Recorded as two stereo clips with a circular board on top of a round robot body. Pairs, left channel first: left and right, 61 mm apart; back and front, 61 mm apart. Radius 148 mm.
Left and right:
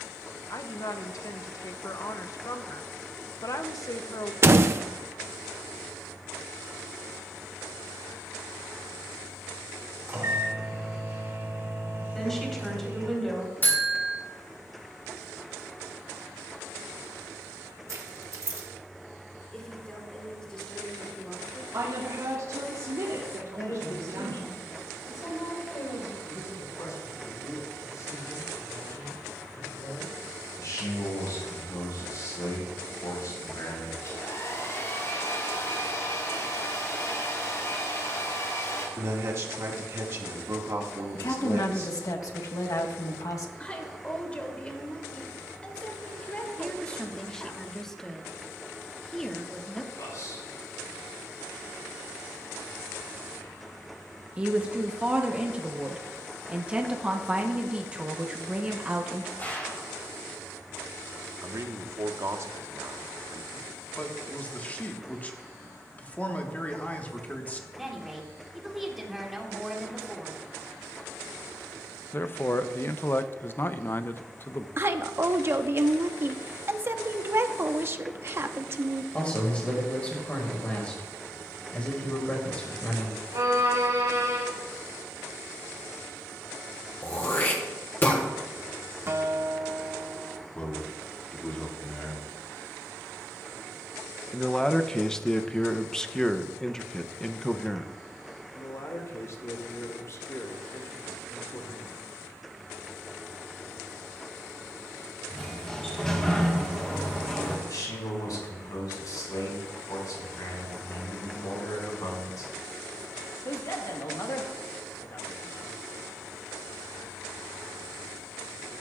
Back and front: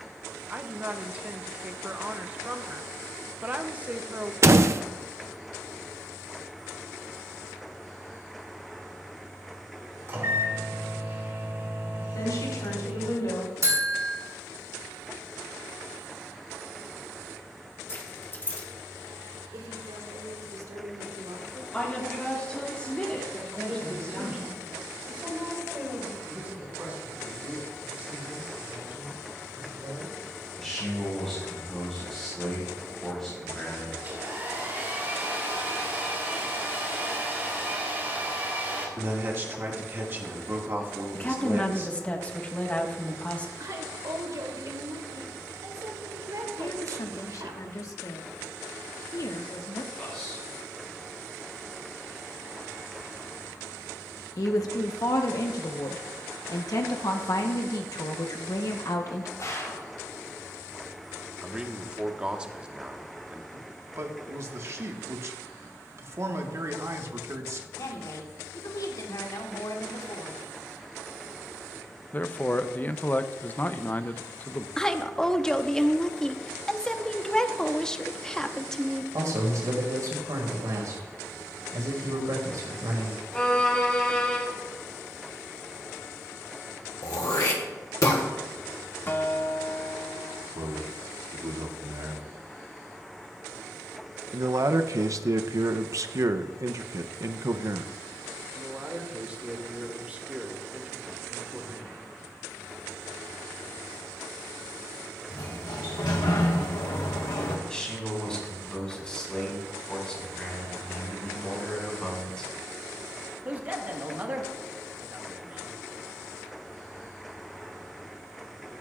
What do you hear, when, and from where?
0.5 s a woman speaking: 65° left, 0.9 m
4.4 s a door slam: 45° right, 0.6 m
10.1 s a microwave: 45° right, 2.5 m
12.1 s a woman speaking: 175° left, 4.5 m
13.6 s a buzzer: 30° left, 4 m
17.9 s keys jangling: 125° right, 1.5 m
19.5 s a woman speaking: 15° left, 3.5 m
21.7 s a woman speaking: 110° right, 2.5 m
23.6 s a woman speaking: 60° left, 5 m
26.3 s a man speaking: 60° left, 6 m
30.6 s a man speaking: 100° left, 6 m
34.0 s a hair dryer: 55° left, 4.5 m
39.0 s a man speaking: 50° right, 2 m
41.1 s a woman speaking: 115° left, 1.6 m
43.6 s a woman speaking: 20° left, 3 m
46.6 s a woman speaking: 170° left, 1.6 m
49.9 s a man speaking: 105° left, 6.5 m
54.4 s a woman speaking: 160° right, 1.1 m
59.4 s a gunshot: 150° left, 4 m
61.4 s a man speaking: 70° right, 1.5 m
63.5 s a man speaking: 30° left, 1.7 m
67.7 s a woman speaking: 175° right, 3 m
72.1 s a man speaking: 130° left, 0.8 m
74.8 s a woman speaking: 105° right, 1.1 m
79.1 s a man speaking: 20° left, 5 m
83.3 s a violin: 105° right, 3.5 m
87.0 s throat clearing: 145° left, 1.5 m
89.1 s a guitar: 130° right, 1.0 m
90.5 s a man speaking: 20° left, 2.5 m
94.3 s a man speaking: 10° left, 0.8 m
98.5 s a man speaking: 65° left, 2 m
105.3 s a sliding door: 170° left, 1.7 m
107.7 s a man speaking: 105° left, 5.5 m
113.5 s a man speaking: 60° left, 1.7 m